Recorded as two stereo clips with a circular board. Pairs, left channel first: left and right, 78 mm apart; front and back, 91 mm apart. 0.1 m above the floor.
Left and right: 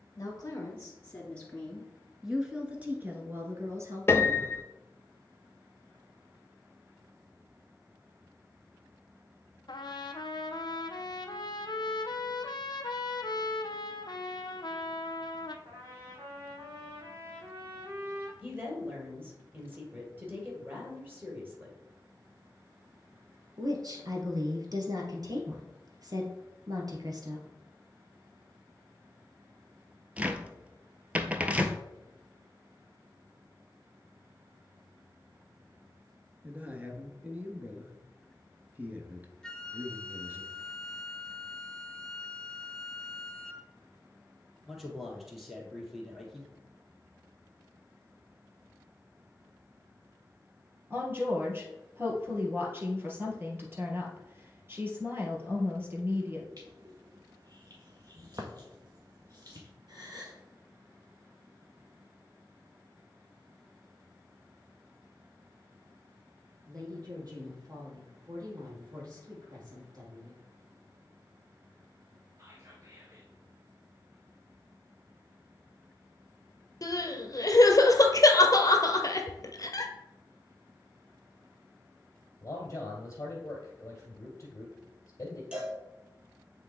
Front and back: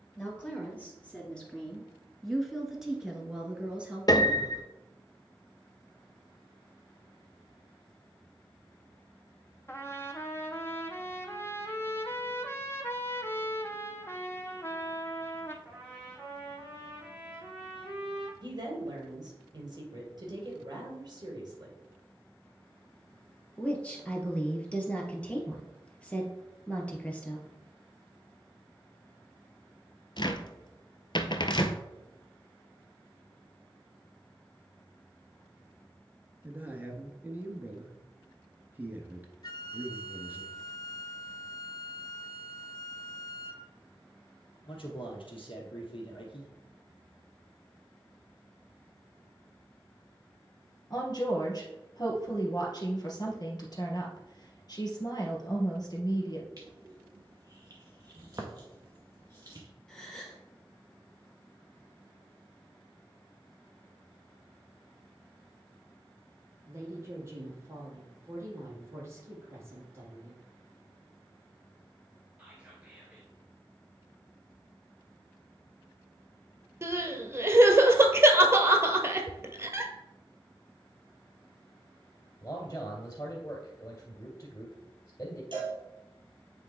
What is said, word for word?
"Now, Clarence," said Miss Green, "you fill the tea kettle while the girls help you." He then learns, in secret, to take it rather seriously. "Which, I believe, does not contain one," said Monte Cristo. "And I haven't any umbrella," he added, grinning innocently. "Much obliged," he said briefly to Ikey. On George, hopefully watching for something to turn up, she smiled almost immediately. Lady Georgina Folly, forty-nine Fortescue Crescent, Dudley. I command it. God! Long John was hard at work, going from group to group, spending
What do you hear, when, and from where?
0.2 s a woman speaking: 65° left, 1.7 m; by 4.5 s 110° right, 1.8 m
4.1 s a piano: 35° left, 0.6 m
9.7 s a trumpet: 65° left, 0.7 m
15.7 s a trumpet: 105° right, 3.5 m
18.4 s a woman speaking: 150° right, 2.5 m
23.6 s a woman speaking: 75° right, 1.8 m
30.2 s a cupboard door: 20° right, 0.6 m
36.4 s a man speaking: 135° right, 1.1 m
39.4 s a flute: 15° left, 0.8 m
44.7 s a man speaking: 5° right, 2 m
50.9 s a woman speaking: 35° right, 2.0 m
56.6 s crushing: 130° right, 1.6 m
59.9 s a gasp: 85° right, 1.8 m
66.7 s a woman speaking: 125° right, 3 m
72.4 s whispering: 110° right, 1.6 m
76.8 s crying: 120° left, 0.9 m
82.4 s a man speaking: 45° left, 2 m
85.5 s a cowbell: 165° right, 3 m